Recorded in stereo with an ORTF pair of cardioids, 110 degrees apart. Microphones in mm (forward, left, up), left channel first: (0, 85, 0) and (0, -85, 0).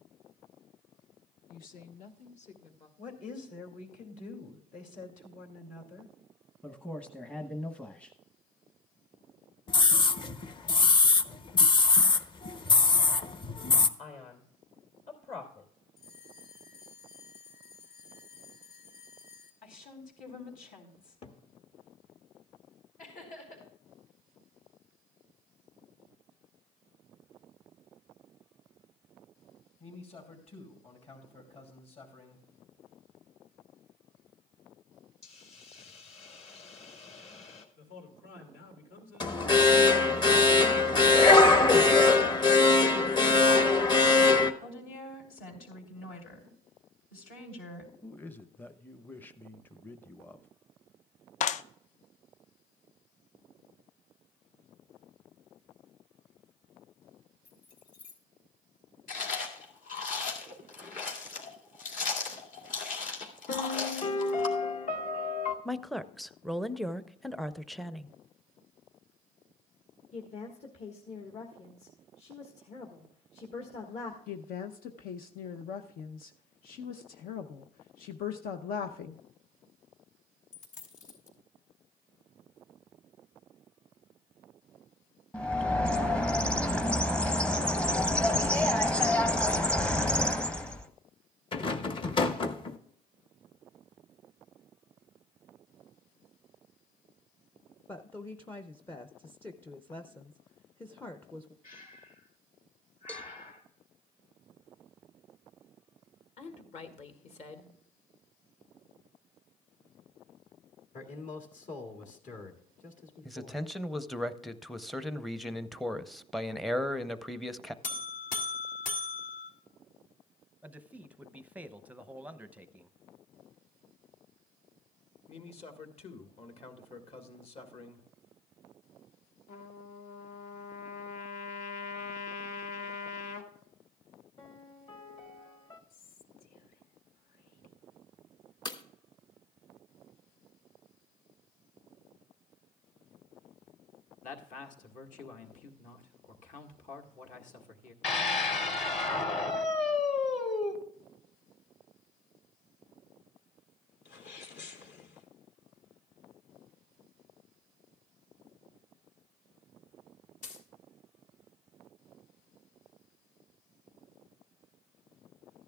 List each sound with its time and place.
1.5 s a woman speaking: 65° left, 1.2 m; by 2.9 s 40° left, 1.7 m
3.0 s a woman speaking: 55° left, 2.5 m
6.6 s a man speaking: 5° left, 1.0 m
9.7 s a scream: 30° left, 1.0 m
14.0 s a man speaking: 50° left, 3.5 m
16.0 s a bell: 70° left, 4 m
19.6 s a woman speaking: 55° left, 3.5 m
21.0 s a cupboard door: 45° left, 1.3 m
23.0 s laughter: 65° left, 3.5 m
29.8 s a man speaking: 40° left, 3 m
35.2 s a hiss: 45° left, 2.5 m
37.8 s a man speaking: 70° left, 4 m
39.2 s an alarm: 30° left, 1.2 m
44.6 s a woman speaking: 65° left, 4 m
48.0 s a man speaking: 10° left, 0.8 m
51.4 s a clap: 50° left, 0.5 m
57.5 s keys jangling: 55° left, 2.5 m
59.1 s chewing: 55° left, 2.5 m
63.5 s a piano: 50° left, 1.1 m
65.7 s a woman speaking: straight ahead, 0.5 m
70.1 s a woman speaking: 45° left, 1.6 m
74.3 s a woman speaking: 65° left, 0.8 m
80.5 s a dropped coin: 60° left, 4 m
85.3 s a bird: 10° left, 0.9 m
91.5 s a rattle: 30° left, 1.0 m
97.9 s a woman speaking: 10° left, 0.6 m
101.6 s breathing: 60° left, 2 m
103.1 s a cowbell: 10° left, 0.5 m
106.4 s a woman speaking: 45° left, 1.8 m
110.9 s a man speaking: 50° left, 2 m
113.2 s a man speaking: straight ahead, 0.7 m
117.8 s a buzzer: 60° left, 2 m
120.6 s a man speaking: 10° right, 0.6 m
125.3 s a man speaking: 40° left, 1.6 m
129.5 s a trumpet: 60° left, 1.6 m
134.4 s a piano: 35° left, 1.6 m
135.9 s whispering: 65° left, 1.0 m
138.7 s breaking glass: 30° left, 1.0 m
144.2 s a man speaking: 55° left, 1.8 m
148.0 s a scream: 45° left, 3 m
154.1 s a sneeze: 65° left, 3.5 m
160.4 s a dropped coin: 55° left, 1.7 m